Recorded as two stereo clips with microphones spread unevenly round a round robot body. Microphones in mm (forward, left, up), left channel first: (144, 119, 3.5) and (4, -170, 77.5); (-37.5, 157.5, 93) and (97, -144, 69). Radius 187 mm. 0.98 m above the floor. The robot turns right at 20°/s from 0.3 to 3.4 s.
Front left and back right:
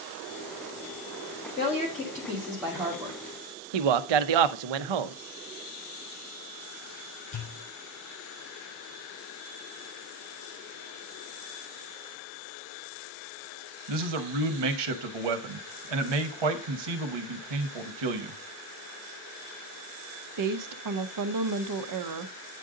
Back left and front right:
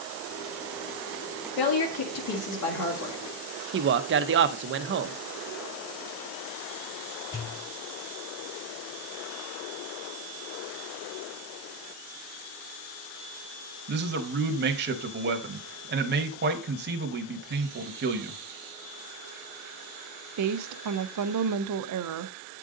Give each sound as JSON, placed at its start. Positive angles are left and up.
{"t": 1.6, "sound": "a woman speaking", "azimuth_deg": 130, "distance_m": 1.4}
{"t": 3.7, "sound": "a man speaking", "azimuth_deg": -120, "distance_m": 0.6}
{"t": 7.3, "sound": "a pop", "azimuth_deg": 60, "distance_m": 5.5}
{"t": 13.9, "sound": "a man speaking", "azimuth_deg": -125, "distance_m": 1.0}
{"t": 20.4, "sound": "a woman speaking", "azimuth_deg": -85, "distance_m": 0.7}